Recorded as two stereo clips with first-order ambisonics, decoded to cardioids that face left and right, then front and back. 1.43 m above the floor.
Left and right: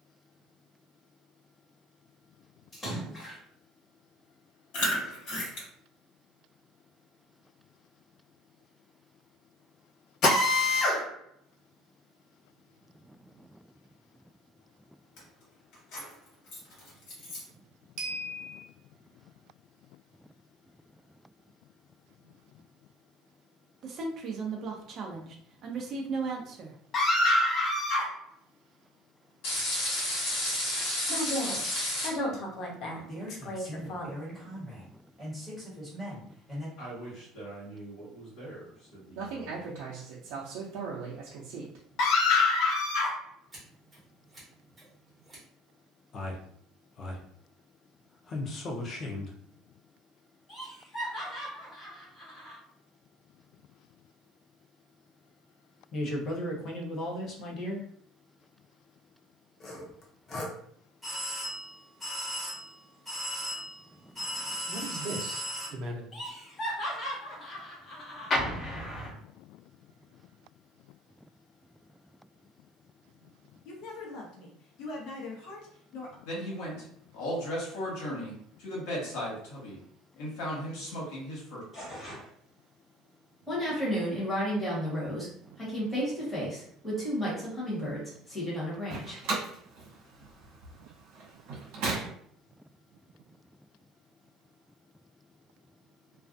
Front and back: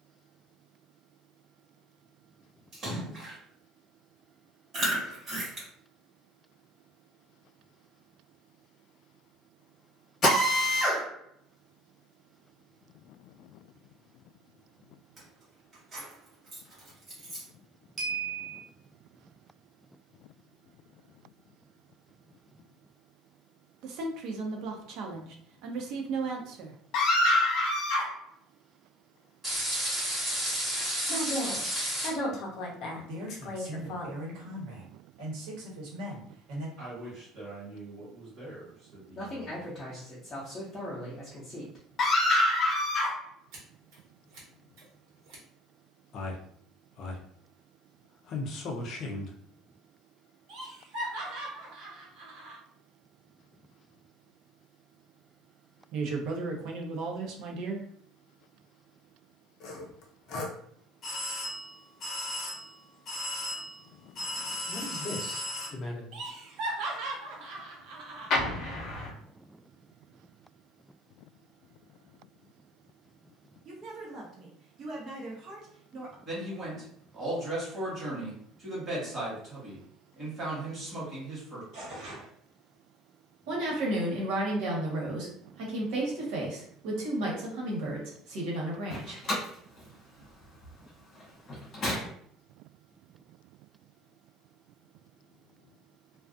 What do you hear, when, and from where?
2.7 s a splash: 155° left, 1.3 m
4.7 s chewing: 115° left, 1.3 m
10.2 s a drill: 60° left, 1.5 m
15.2 s keys jangling: 115° left, 1.0 m
18.0 s a clink: 115° right, 0.6 m
23.8 s a woman speaking: 145° right, 0.5 m
26.9 s a scream: 30° left, 0.9 m
29.4 s frying: 95° left, 1.1 m
31.1 s a woman speaking: 45° left, 0.7 m
33.1 s a man speaking: 170° left, 1.0 m
36.8 s a man speaking: 140° left, 1.4 m
39.1 s a man speaking: 65° right, 0.5 m
42.0 s a scream: 60° left, 0.7 m
43.5 s scissors: 175° right, 1.1 m
46.1 s a man speaking: 40° left, 0.5 m
50.5 s laughter: 150° left, 1.3 m
55.9 s a man speaking: 145° left, 0.5 m
59.6 s sawing: 35° left, 0.6 m
61.0 s a doorbell: 15° left, 0.9 m
64.7 s a man speaking: 55° right, 0.6 m
66.1 s laughter: 145° left, 0.8 m
68.3 s an explosion: 35° left, 0.6 m
73.7 s a woman speaking: 120° left, 0.8 m
76.2 s a man speaking: 110° left, 1.3 m
81.7 s tearing paper: 160° left, 1.4 m
83.5 s a woman speaking: 165° left, 1.1 m
88.9 s a door slam: 60° right, 1.1 m